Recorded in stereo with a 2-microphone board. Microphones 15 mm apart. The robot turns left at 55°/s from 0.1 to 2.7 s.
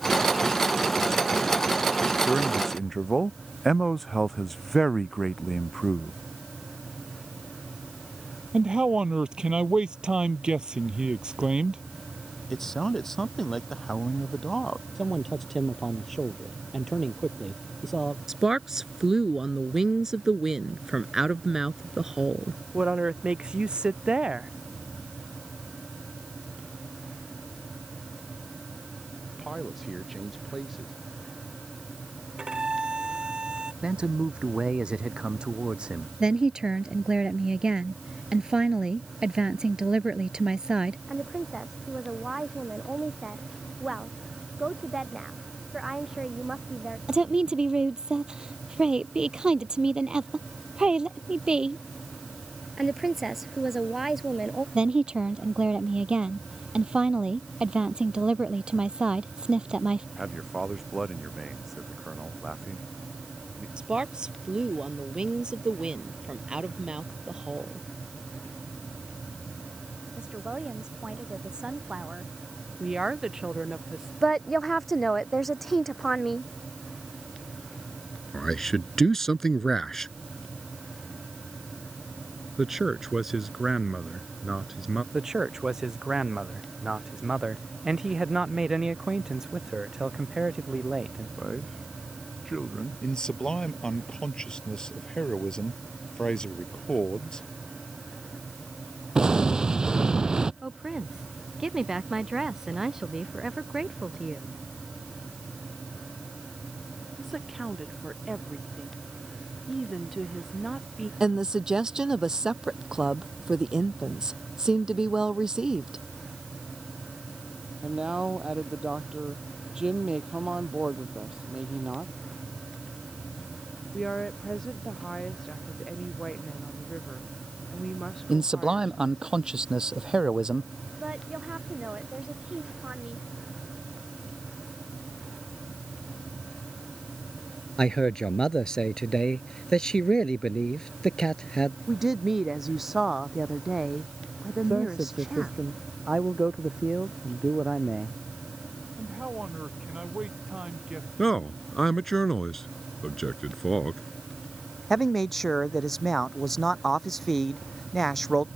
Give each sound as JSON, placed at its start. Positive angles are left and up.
{"t": 2.3, "sound": "a man speaking", "side_deg": 35}
{"t": 8.5, "sound": "a man speaking", "side_deg": -60}
{"t": 12.5, "sound": "a man speaking", "side_deg": 25}
{"t": 14.9, "sound": "a man speaking", "side_deg": 10}
{"t": 18.3, "sound": "a woman speaking", "side_deg": -30}
{"t": 22.7, "sound": "a woman speaking", "side_deg": -75}
{"t": 29.3, "sound": "a man speaking", "side_deg": -5}
{"t": 32.4, "sound": "a violin", "side_deg": -70}
{"t": 33.8, "sound": "a man speaking", "side_deg": -75}
{"t": 36.2, "sound": "a woman speaking", "side_deg": -50}
{"t": 41.1, "sound": "a woman speaking", "side_deg": -15}
{"t": 47.1, "sound": "a woman speaking", "side_deg": -55}
{"t": 52.8, "sound": "a woman speaking", "side_deg": -15}
{"t": 54.8, "sound": "a woman speaking", "side_deg": -65}
{"t": 60.2, "sound": "a man speaking", "side_deg": -15}
{"t": 63.8, "sound": "a woman speaking", "side_deg": -60}
{"t": 70.2, "sound": "a woman speaking", "side_deg": -55}
{"t": 72.8, "sound": "a woman speaking", "side_deg": -40}
{"t": 74.2, "sound": "a woman speaking", "side_deg": 15}
{"t": 78.3, "sound": "a man speaking", "side_deg": 20}
{"t": 82.6, "sound": "a man speaking", "side_deg": -20}
{"t": 85.1, "sound": "a man speaking", "side_deg": -30}
{"t": 91.4, "sound": "a man speaking", "side_deg": -5}
{"t": 93.0, "sound": "a man speaking", "side_deg": 50}
{"t": 99.2, "sound": "an explosion", "side_deg": -45}
{"t": 100.6, "sound": "a woman speaking", "side_deg": -35}
{"t": 107.2, "sound": "a woman speaking", "side_deg": -5}
{"t": 111.2, "sound": "a woman speaking", "side_deg": -45}
{"t": 117.8, "sound": "a man speaking", "side_deg": -45}
{"t": 123.9, "sound": "a woman speaking", "side_deg": 15}
{"t": 128.3, "sound": "a man speaking", "side_deg": -50}
{"t": 131.0, "sound": "a woman speaking", "side_deg": -70}
{"t": 137.8, "sound": "a man speaking", "side_deg": 45}
{"t": 141.9, "sound": "a woman speaking", "side_deg": -25}
{"t": 144.6, "sound": "a man speaking", "side_deg": -55}
{"t": 149.0, "sound": "a man speaking", "side_deg": -55}
{"t": 151.2, "sound": "a man speaking", "side_deg": 20}
{"t": 154.9, "sound": "a man speaking", "side_deg": 20}